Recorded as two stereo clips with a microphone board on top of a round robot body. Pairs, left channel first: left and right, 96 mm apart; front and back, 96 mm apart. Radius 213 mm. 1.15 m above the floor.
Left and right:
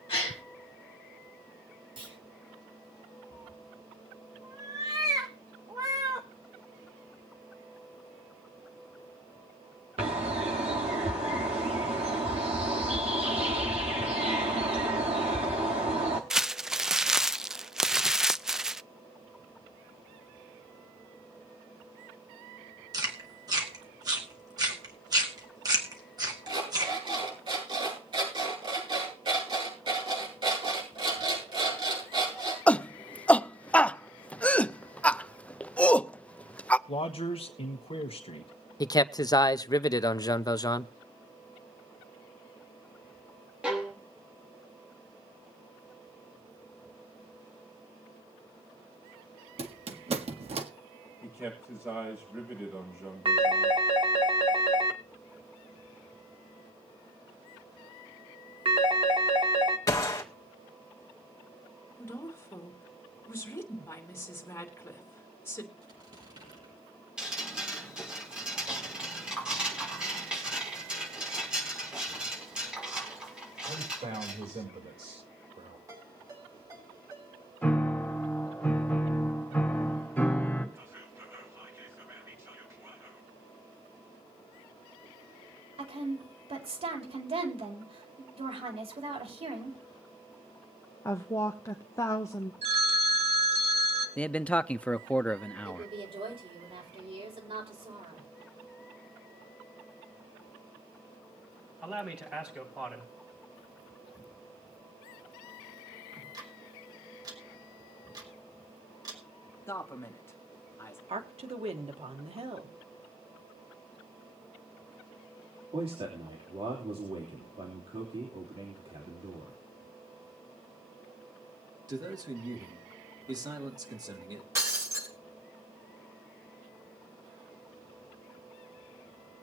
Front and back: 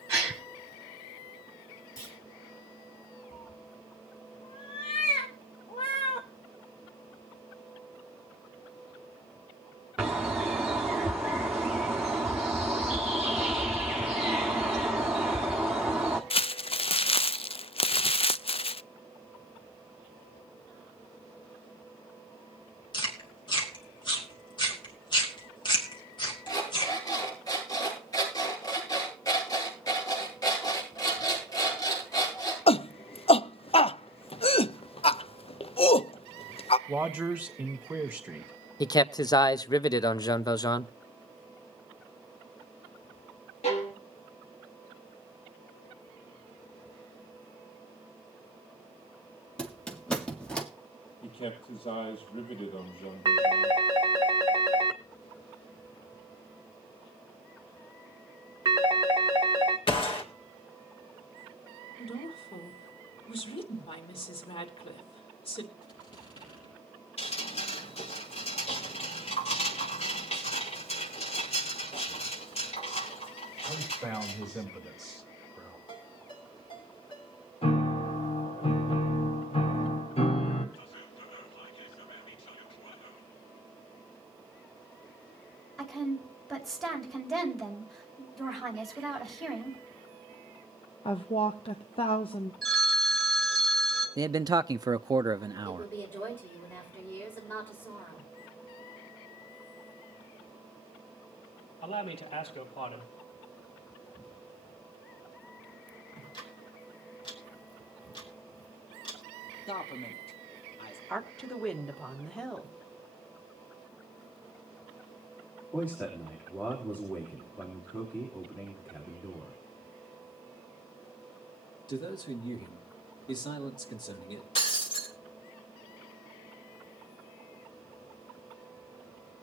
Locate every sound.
0.1 s a gasp: 120° left, 1.0 m
2.0 s a clunk: 55° right, 3.5 m
3.3 s a cat meowing: 40° right, 0.8 m
10.0 s a bird: 95° right, 0.9 m
16.3 s crumpling: 5° right, 0.5 m
22.9 s chewing: 40° right, 2.5 m
26.5 s an alarm clock: 55° right, 8.5 m
32.7 s a shout: 15° left, 0.6 m
36.9 s a man speaking: 110° left, 1.4 m
38.8 s a man speaking: 45° left, 0.8 m
43.6 s a violin: 10° right, 1.8 m
49.6 s a squeak: 80° right, 1.4 m
51.2 s a man speaking: 25° right, 7 m
53.2 s a phone ringing: 125° right, 0.7 m
59.9 s a gunshot: 35° left, 1.8 m
62.0 s a woman speaking: 20° left, 3 m
65.8 s a squeak: 45° right, 8 m
67.2 s dripping: 10° right, 5 m
73.6 s a man speaking: 90° right, 3.5 m
75.9 s a ringtone: 35° right, 7 m
77.6 s a piano: 10° left, 5 m
80.8 s whispering: 25° right, 4 m
85.8 s a woman speaking: 90° right, 4 m
91.0 s a woman speaking: 30° left, 0.9 m
92.6 s a phone ringing: 85° right, 1.9 m
94.2 s a man speaking: 160° left, 0.5 m
95.7 s a woman speaking: 70° right, 6.5 m
101.8 s a man speaking: 15° right, 6 m
106.1 s ticking: 40° right, 3 m
109.7 s a man speaking: 25° left, 1.9 m
111.1 s a woman speaking: 85° right, 1.8 m
115.7 s a man speaking: 75° right, 3.5 m
121.9 s a man speaking: 40° right, 3 m
124.5 s breaking glass: 30° right, 6 m